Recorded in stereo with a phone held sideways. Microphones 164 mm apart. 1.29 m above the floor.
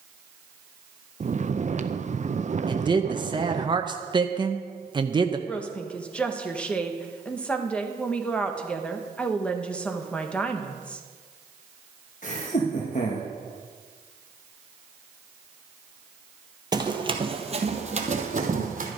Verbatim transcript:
And did the sad hearts thicken? And did the... Rose pink is just your shade, and someday, when we go out together, I will lend you some of my diamonds.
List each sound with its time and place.
1.2 s snoring: 45° right (ahead or behind), 0.6 m
2.7 s a man speaking: 25° right (ahead or behind), 0.7 m
5.5 s a woman speaking: 5° left (ahead or behind), 1.3 m
12.2 s laughter: 50° left (ahead or behind), 1.3 m
16.7 s running footsteps: 25° right (ahead or behind), 1.4 m; by 18.9 s 55° right (ahead or behind), 2 m